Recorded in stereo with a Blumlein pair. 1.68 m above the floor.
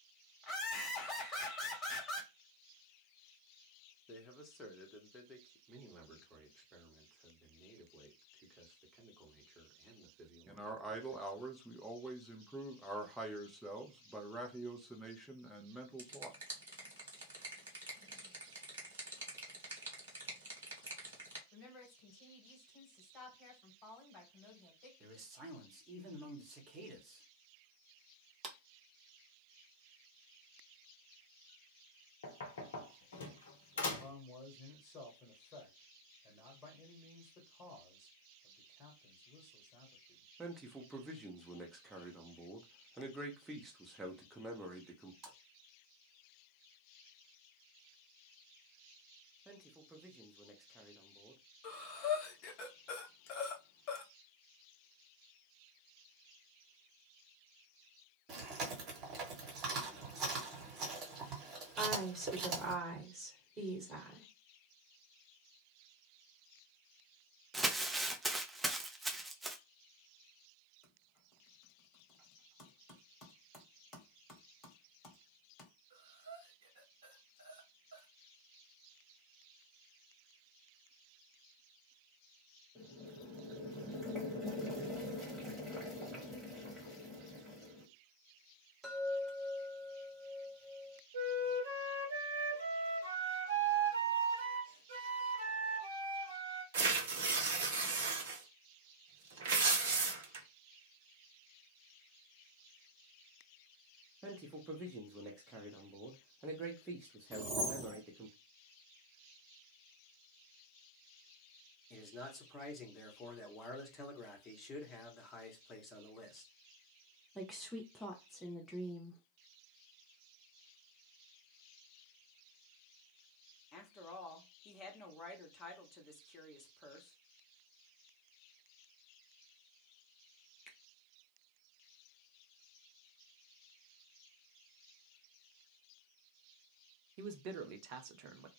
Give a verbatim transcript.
They have asserted that vindic- many laboratory experiments have been made of late to test the chemical nature and the physiology. In our idle hours, we always improve our higher selves by ratiocination and mental thought. Remember, its continued use tends to stop hair from falling by promoting a victory. There is silence even among the cicadas. Was in itself an effect, and not by any means the cause, of the captain's listless apathy. Plentiful provisions were next carried on board, and a great feast was held to commemorate the com- Plentiful provisions were next carried on board. I speak of eyes. These eyes. Plentiful provisions were next carried on board, and a great feast was held to commemorate the com- It is not surprising, therefore, that wireless telegraphy should have the highest place on the list. Like sweet thoughts in the dream. After all, he had no right or title to this curious purse. He was bitterly taciturn with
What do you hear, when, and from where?
0.4 s laughter: 15° left, 1.3 m
4.1 s a man speaking: 20° left, 0.9 m
5.7 s a man speaking: 15° right, 1.2 m
10.5 s a man speaking: 5° right, 0.7 m
16.0 s a finger snap: 65° right, 1.0 m
21.5 s a woman speaking: 25° left, 1.4 m
25.0 s a man speaking: 30° right, 1.1 m
28.4 s a clap: 20° right, 0.7 m
32.2 s knocking: 65° left, 0.7 m
34.0 s a man speaking: 20° left, 1.3 m
40.4 s a man speaking: 10° right, 0.9 m
45.2 s a splash: 30° right, 1.6 m
49.5 s a man speaking: 5° right, 0.8 m
51.6 s breathing: 40° left, 0.6 m
58.3 s chewing: 35° right, 1.2 m
61.8 s a woman speaking: 20° right, 1.3 m
67.5 s crumpling: 10° right, 0.6 m
70.8 s typing on a keyboard: 15° left, 1.3 m
75.9 s breathing: 60° right, 1.0 m
82.8 s boiling: 10° right, 1.3 m
88.8 s a chime: straight ahead, 1.2 m
91.1 s a flute: 65° right, 0.8 m
96.7 s tearing paper: 55° right, 0.8 m
104.2 s a man speaking: 15° right, 0.9 m
107.3 s a whoosh: 20° right, 1.1 m
111.9 s a man speaking: 25° left, 1.1 m
117.3 s a woman speaking: straight ahead, 0.5 m
123.7 s a woman speaking: 25° left, 1.0 m
130.7 s a finger snap: straight ahead, 0.7 m
137.2 s a man speaking: 45° right, 0.5 m